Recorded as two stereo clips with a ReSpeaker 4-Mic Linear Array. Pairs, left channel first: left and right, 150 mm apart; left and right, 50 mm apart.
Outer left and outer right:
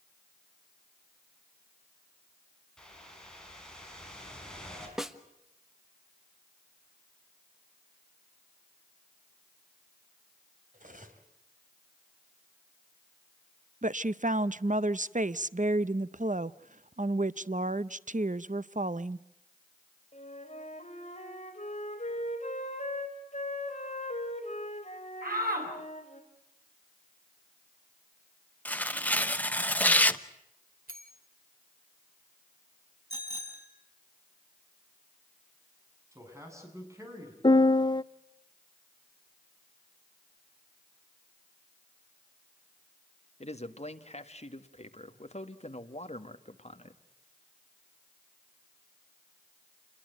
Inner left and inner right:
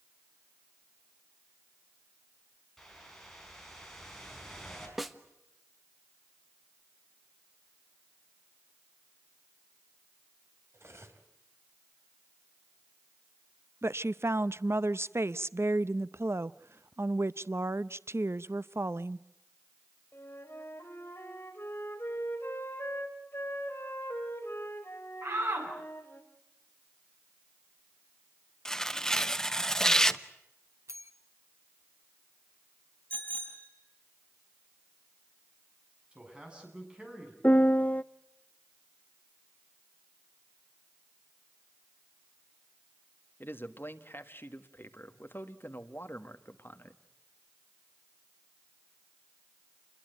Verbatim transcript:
But she found her mother's face buried in the pillow on which large tears were falling. So Hassebu carried her. It is a blank half-sheet of paper without even a watermark upon it.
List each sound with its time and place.
2.8 s a whoosh: 5° left (ahead or behind), 6.5 m
5.0 s a snare drum: centre (ahead or behind), 1.2 m
10.7 s cutlery clinking: 60° right (ahead or behind), 2.5 m
13.8 s a woman speaking: 60° right (ahead or behind), 0.5 m
20.1 s a flute: 50° left (ahead or behind), 4.5 m
25.2 s a shout: 80° right, 8.5 m
28.6 s tearing paper: 10° left (ahead or behind), 0.9 m
30.9 s a bell: 75° right (ahead or behind), 2.5 m
33.1 s a bicycle bell: 25° left (ahead or behind), 5 m
36.1 s a man speaking: 20° right (ahead or behind), 8 m
37.4 s a piano: 30° left (ahead or behind), 0.5 m
43.4 s a man speaking: 45° left (ahead or behind), 1.6 m